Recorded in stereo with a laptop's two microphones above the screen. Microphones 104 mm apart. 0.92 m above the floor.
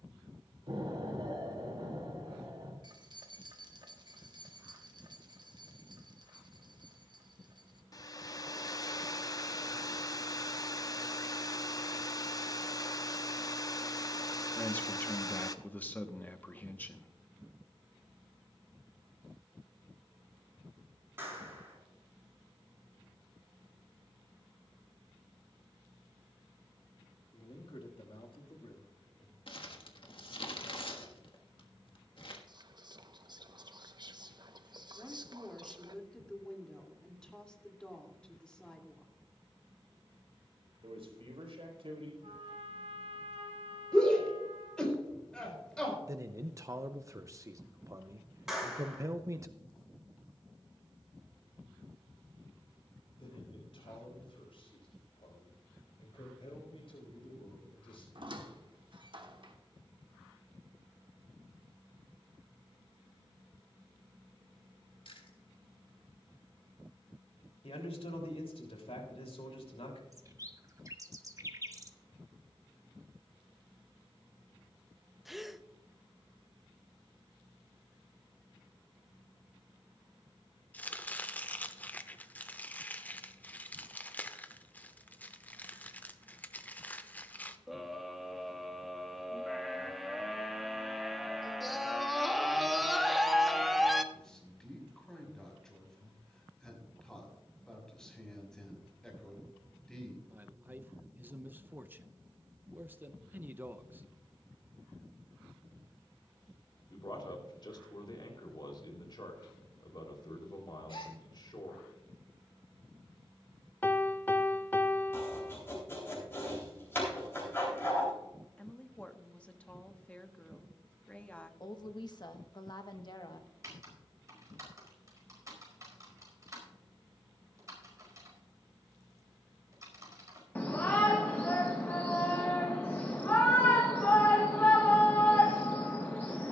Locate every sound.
0.7 s an explosion: 55° right (ahead or behind), 2.5 m
2.8 s keys jangling: 50° right (ahead or behind), 1.2 m
7.9 s a hair dryer: 40° left (ahead or behind), 0.5 m
14.6 s a man speaking: 20° left (ahead or behind), 0.9 m
21.2 s a clap: 25° right (ahead or behind), 7 m
27.3 s a man speaking: 65° left (ahead or behind), 1.8 m
29.5 s crumpling: 60° left (ahead or behind), 1.5 m
32.5 s whispering: 45° right (ahead or behind), 1.0 m
35.0 s a woman speaking: 10° left (ahead or behind), 2.5 m
40.8 s a man speaking: 70° right (ahead or behind), 4 m
42.2 s a trumpet: 75° right (ahead or behind), 3 m
43.9 s a shout: 10° left (ahead or behind), 4.5 m
46.1 s a man speaking: 30° right (ahead or behind), 0.5 m
48.5 s a clap: 5° right (ahead or behind), 6.5 m
53.2 s a man speaking: 65° left (ahead or behind), 5 m
58.1 s a squeak: 55° right (ahead or behind), 1.3 m
65.0 s chewing: 70° left (ahead or behind), 6 m
67.6 s a man speaking: 80° left, 3 m
70.1 s a bird: 35° right (ahead or behind), 1.2 m
75.2 s a gasp: centre (ahead or behind), 0.7 m
80.7 s chopping: 15° left (ahead or behind), 0.6 m
87.7 s a scream: centre (ahead or behind), 1.6 m
94.1 s a man speaking: 5° left (ahead or behind), 5.5 m
100.3 s a man speaking: 20° right (ahead or behind), 0.6 m
106.9 s a man speaking: 50° left (ahead or behind), 3.5 m
110.9 s a gasp: 55° left (ahead or behind), 2.5 m
113.8 s a piano: 20° left (ahead or behind), 0.6 m
115.1 s chopping: 25° left (ahead or behind), 4 m
118.6 s a woman speaking: 15° left (ahead or behind), 1.1 m
121.6 s a woman speaking: 45° left (ahead or behind), 1.2 m
123.6 s typing on a keyboard: 30° right (ahead or behind), 5 m
130.6 s a shout: 20° left (ahead or behind), 1.5 m